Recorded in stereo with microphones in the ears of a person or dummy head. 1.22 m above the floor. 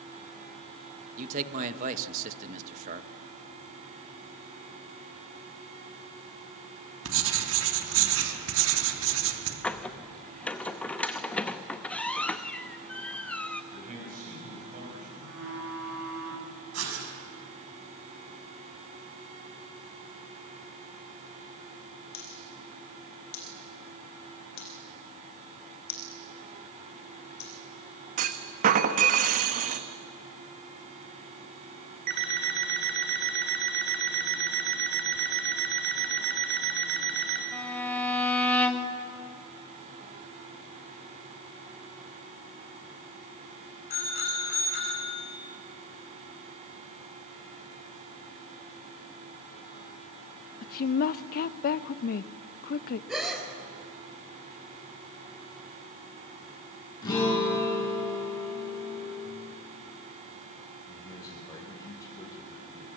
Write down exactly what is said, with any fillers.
You take my advice, insisted Mister Sharp. You must get back with me, quickly.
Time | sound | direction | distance
1.2 | a man speaking | 40° right (ahead or behind) | 1.3 m
7.0 | writing | 70° right (ahead or behind) | 3 m
9.6 | a squeak | centre (ahead or behind) | 0.7 m
13.7 | a man speaking | 50° right (ahead or behind) | 6 m
15.2 | a phone buzzing | 70° right (ahead or behind) | 7.5 m
16.7 | writing | 85° right | 6.5 m
22.1 | a dropped coin | 50° left (ahead or behind) | 1.8 m
28.2 | a clunk | 50° right (ahead or behind) | 1.1 m
32.1 | an alarm clock | 55° right (ahead or behind) | 3 m
37.5 | a violin | 10° left (ahead or behind) | 1.5 m
43.9 | a bicycle bell | 50° left (ahead or behind) | 4.5 m
50.6 | a woman speaking | 50° left (ahead or behind) | 0.6 m
53.1 | a gasp | centre (ahead or behind) | 3 m
57.0 | a guitar | 25° left (ahead or behind) | 8 m
60.9 | a man speaking | 20° left (ahead or behind) | 4 m